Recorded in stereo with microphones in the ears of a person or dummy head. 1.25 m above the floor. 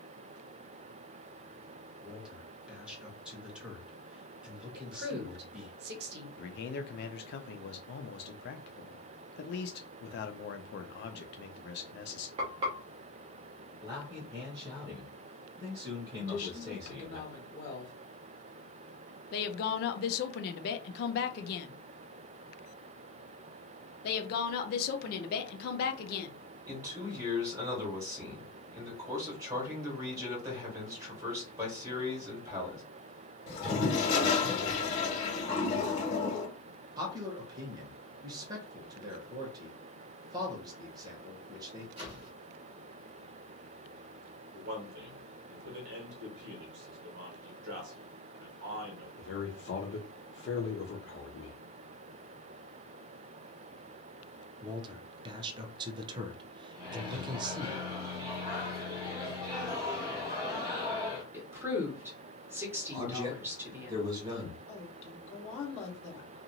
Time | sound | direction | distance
2.0 | a man speaking | 5° right (ahead or behind) | 1.1 m
4.7 | a woman speaking | 60° right (ahead or behind) | 1.0 m
6.4 | a man speaking | 60° left (ahead or behind) | 0.6 m
12.4 | frying | 35° right (ahead or behind) | 0.7 m
13.8 | a man speaking | 15° right (ahead or behind) | 0.7 m
16.2 | a woman speaking | 50° left (ahead or behind) | 1.5 m
19.3 | a woman speaking | 55° left (ahead or behind) | 0.6 m
24.0 | a woman speaking | 60° left (ahead or behind) | 0.8 m
26.7 | a man speaking | 15° right (ahead or behind) | 1.8 m
33.5 | a toilet flushing | 45° left (ahead or behind) | 1.6 m
37.0 | a man speaking | 20° right (ahead or behind) | 0.9 m
42.0 | a whoosh | 30° right (ahead or behind) | 1.5 m
44.5 | a man speaking | 70° right (ahead or behind) | 1.1 m
49.2 | a man speaking | 60° left (ahead or behind) | 0.7 m
54.6 | a man speaking | 25° right (ahead or behind) | 0.6 m
56.8 | a microwave | 20° right (ahead or behind) | 1.5 m
61.3 | a woman speaking | 15° right (ahead or behind) | 1.4 m
62.9 | a man speaking | 20° right (ahead or behind) | 1.8 m
64.7 | a woman speaking | 40° left (ahead or behind) | 1.4 m